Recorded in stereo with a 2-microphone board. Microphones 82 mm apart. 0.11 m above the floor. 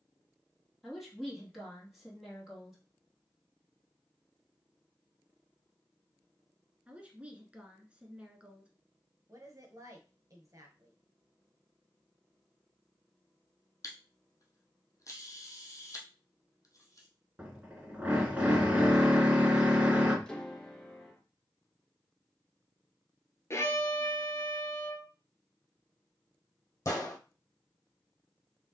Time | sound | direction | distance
0.8 | a woman speaking | centre (ahead or behind) | 3.5 m
6.9 | a woman speaking | 15° right (ahead or behind) | 1.4 m
9.3 | a woman speaking | 45° right (ahead or behind) | 1.5 m
13.8 | a camera shutter | 40° left (ahead or behind) | 1.3 m
17.4 | a drill | 20° right (ahead or behind) | 1.5 m
20.2 | a piano | 10° left (ahead or behind) | 1.7 m
23.5 | a violin | 35° left (ahead or behind) | 0.8 m
26.9 | a gunshot | 40° left (ahead or behind) | 2 m